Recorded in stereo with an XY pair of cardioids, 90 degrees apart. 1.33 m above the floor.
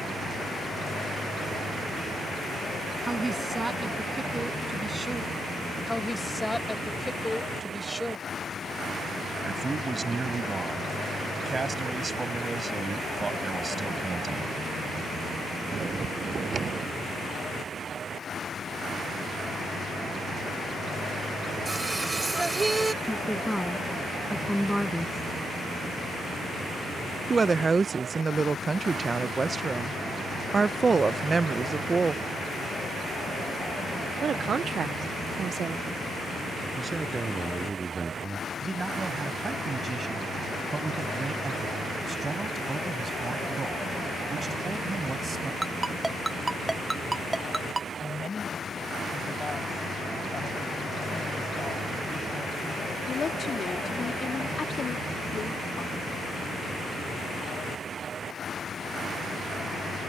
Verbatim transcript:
How he sat at the pickle to be sure. How he sat at the pickle to be sure. The food was nearly gone. Castaways from the Rosalie thought there was still plenty. Chapter five. Of Bombardus. Two other houses in the little country town of Westerham are full of memories of Wolfe. What a contrast, I'm saying. He sat down on a little bench. He did not know how to fight the magician, but with a great effort, struggled to open his black book, which told him what stuck. And many of the dogs. He looked to me to be in an absolutely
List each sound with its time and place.
3.0 s a woman speaking: 25° right
5.9 s a woman speaking: 10° left
9.4 s a man speaking: 30° right
15.7 s a bell: 45° right
21.6 s singing: 20° right
23.0 s a woman speaking: straight ahead
27.3 s a woman speaking: 35° right
34.2 s a woman speaking: 55° right
36.8 s a man speaking: 30° right
38.6 s a man speaking: 35° right
45.6 s a ringtone: 15° right
48.0 s a woman speaking: 35° left
53.1 s a woman speaking: 45° left